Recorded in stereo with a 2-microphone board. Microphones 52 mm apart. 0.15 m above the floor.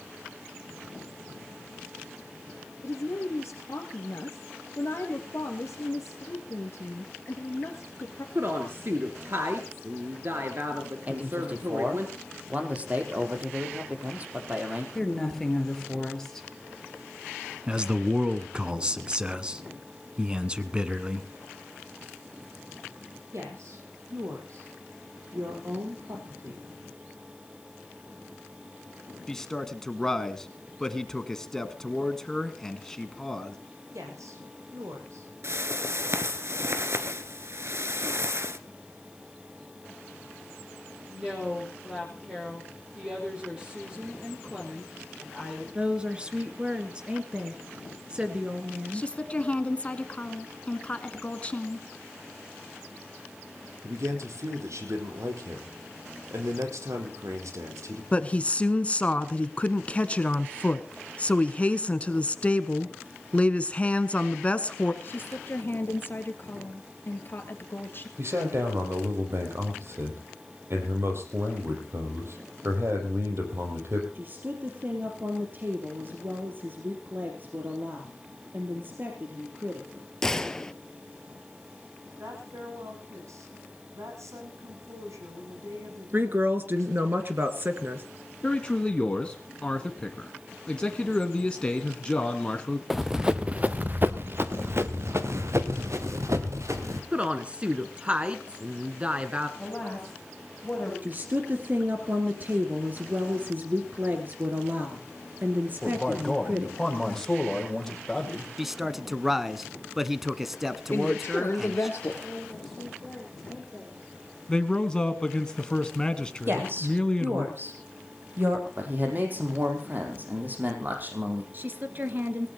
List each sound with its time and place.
2.8 s a woman speaking: 45° left (ahead or behind), 2.5 m
8.3 s a woman speaking: 50° right (ahead or behind), 2.5 m
11.1 s a man speaking: 30° right (ahead or behind), 4.5 m
14.9 s a woman speaking: 10° left (ahead or behind), 3.5 m
17.7 s a man speaking: 20° right (ahead or behind), 1.1 m
23.3 s a woman speaking: 70° right (ahead or behind), 4.5 m
29.3 s a man speaking: 10° left (ahead or behind), 1.5 m
33.9 s a woman speaking: 80° right, 7 m
35.4 s a whoosh: 55° right (ahead or behind), 1.3 m
41.1 s a woman speaking: 15° right (ahead or behind), 5.5 m
45.8 s a woman speaking: 20° right (ahead or behind), 2 m
48.9 s a woman speaking: 25° left (ahead or behind), 1.8 m
53.8 s a man speaking: 75° right (ahead or behind), 4.5 m
58.1 s a woman speaking: 25° left (ahead or behind), 1.3 m
65.0 s a woman speaking: 45° left (ahead or behind), 2.5 m
68.2 s a man speaking: 55° right (ahead or behind), 5.5 m
74.2 s a woman speaking: 40° right (ahead or behind), 3.5 m
80.2 s a gunshot: 10° left (ahead or behind), 0.8 m
82.2 s a woman speaking: 70° right (ahead or behind), 8.5 m
86.1 s a woman speaking: 40° right (ahead or behind), 2 m
88.4 s a man speaking: 20° left (ahead or behind), 1.6 m
92.9 s running footsteps: centre (ahead or behind), 1.0 m; by 97.0 s 70° right (ahead or behind), 3.5 m
97.1 s a woman speaking: 25° right (ahead or behind), 1.4 m
99.6 s a woman speaking: 10° left (ahead or behind), 7.5 m
101.0 s a woman speaking: 35° right (ahead or behind), 2.5 m
105.8 s a man speaking: 5° left (ahead or behind), 6 m
108.6 s a man speaking: 5° right (ahead or behind), 1.1 m
110.9 s a man speaking: 40° left (ahead or behind), 3 m
112.2 s a woman speaking: 5° left (ahead or behind), 5.5 m
114.5 s a man speaking: 20° left (ahead or behind), 1.5 m
116.5 s a woman speaking: 45° right (ahead or behind), 6.5 m
118.8 s a man speaking: 40° right (ahead or behind), 5 m
121.5 s a woman speaking: 40° right (ahead or behind), 1.9 m